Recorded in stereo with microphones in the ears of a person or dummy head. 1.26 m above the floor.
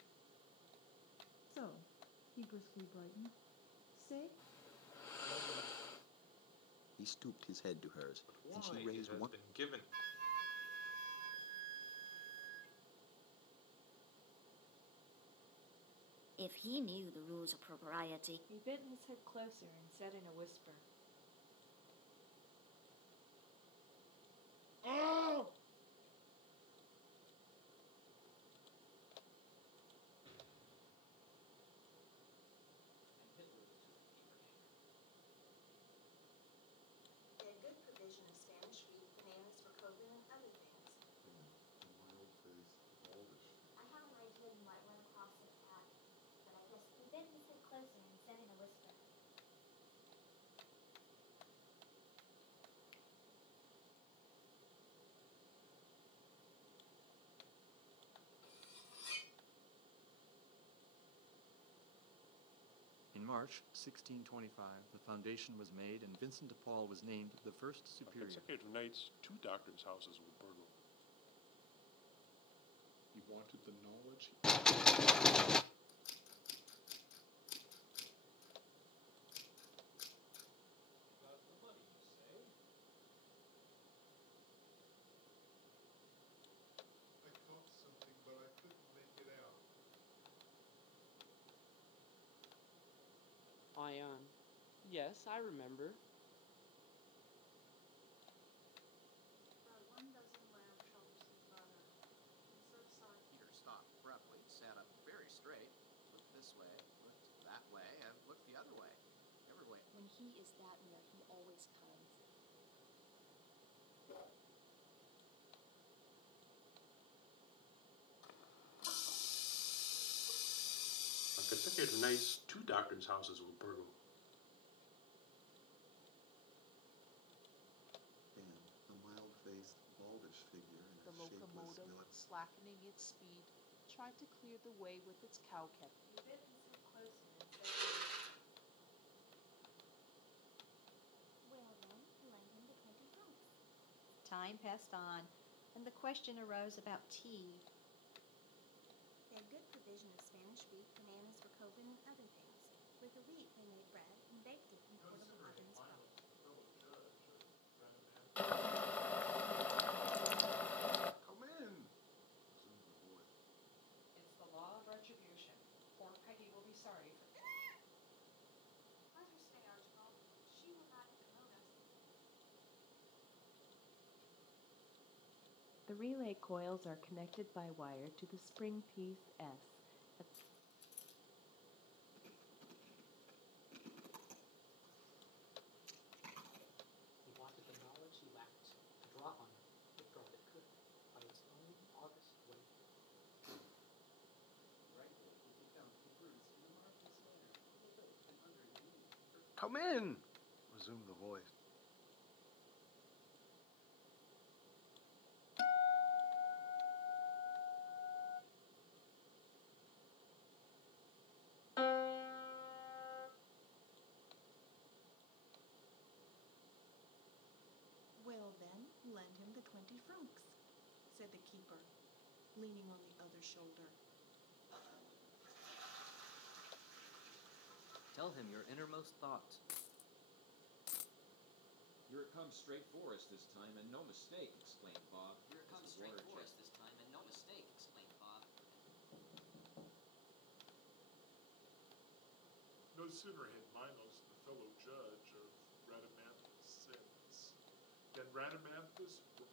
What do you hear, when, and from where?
1.5 s a woman speaking: 40° left (ahead or behind), 1.4 m
4.4 s snoring: 5° left (ahead or behind), 0.8 m
7.0 s a man speaking: 65° left (ahead or behind), 0.6 m
8.3 s a man speaking: 70° left (ahead or behind), 2.5 m
9.9 s a flute: 50° right (ahead or behind), 1.3 m
16.4 s a woman speaking: 5° right (ahead or behind), 0.8 m
18.5 s a woman speaking: 40° right (ahead or behind), 1.1 m
24.8 s a scream: 45° right (ahead or behind), 1.6 m
30.2 s an explosion: 35° right (ahead or behind), 3.5 m
33.2 s a man speaking: 35° left (ahead or behind), 8.5 m
37.4 s a woman speaking: 55° left (ahead or behind), 6 m
41.2 s a man speaking: 35° right (ahead or behind), 5.5 m
43.8 s a woman speaking: 50° left (ahead or behind), 10 m
47.0 s a woman speaking: 25° left (ahead or behind), 9 m
52.9 s a finger snap: 20° left (ahead or behind), 1.1 m
58.4 s cutlery clinking: 25° left (ahead or behind), 8 m
63.1 s a man speaking: 70° right (ahead or behind), 0.6 m
68.1 s a man speaking: 45° left (ahead or behind), 0.8 m
73.1 s a man speaking: 45° right (ahead or behind), 1.4 m
74.4 s a rattle: centre (ahead or behind), 0.6 m
75.9 s scissors: 55° left (ahead or behind), 4.5 m
81.0 s a man speaking: 50° right (ahead or behind), 6 m
87.2 s a man speaking: 55° right (ahead or behind), 3.5 m
93.8 s a man speaking: 30° left (ahead or behind), 0.7 m
99.7 s a woman speaking: 15° right (ahead or behind), 5.5 m
103.3 s a man speaking: 80° right, 1.1 m
109.9 s a woman speaking: 20° right (ahead or behind), 1.2 m
114.1 s a whoosh: 35° left (ahead or behind), 3 m
118.2 s a running tap: 80° left, 1.8 m
121.4 s a man speaking: 65° left (ahead or behind), 3 m
128.3 s a man speaking: 85° right, 2 m
131.1 s a woman speaking: centre (ahead or behind), 0.7 m
136.1 s a woman speaking: 45° left (ahead or behind), 7.5 m
137.5 s crushing: 65° right (ahead or behind), 5.5 m
141.4 s a woman speaking: 45° right (ahead or behind), 1.7 m
144.2 s a woman speaking: 30° left (ahead or behind), 1.3 m
149.3 s a woman speaking: 60° right (ahead or behind), 1.1 m
155.0 s a man speaking: 45° left (ahead or behind), 9.5 m
158.4 s boiling: 20° left (ahead or behind), 1.1 m
161.2 s a man speaking: 25° right (ahead or behind), 2.5 m
164.2 s a woman speaking: 30° left (ahead or behind), 7 m
167.3 s a baby crying: 40° right (ahead or behind), 2.5 m
169.1 s a woman speaking: 65° left (ahead or behind), 4.5 m
175.9 s a woman speaking: centre (ahead or behind), 0.7 m
180.3 s keys jangling: 25° left (ahead or behind), 1.3 m
182.2 s chewing: 50° right (ahead or behind), 6 m
187.2 s a man speaking: 15° left (ahead or behind), 4.5 m
193.4 s a camera shutter: 25° right (ahead or behind), 3 m
194.9 s a man speaking: 35° left (ahead or behind), 5 m
199.6 s a man speaking: 5° left (ahead or behind), 0.6 m
205.6 s a guitar: 70° left (ahead or behind), 1.5 m
211.8 s a piano: 30° left (ahead or behind), 1.4 m
218.2 s a woman speaking: 55° right (ahead or behind), 2 m
224.7 s a toilet flushing: 80° right, 3 m
228.1 s a man speaking: 50° left (ahead or behind), 1.2 m
229.7 s a dropped coin: 45° left (ahead or behind), 0.9 m
232.1 s a man speaking: 70° right (ahead or behind), 1.2 m
235.5 s a man speaking: 75° left (ahead or behind), 3.5 m
238.9 s knocking: 25° left (ahead or behind), 5 m
242.9 s a man speaking: 80° right, 2.5 m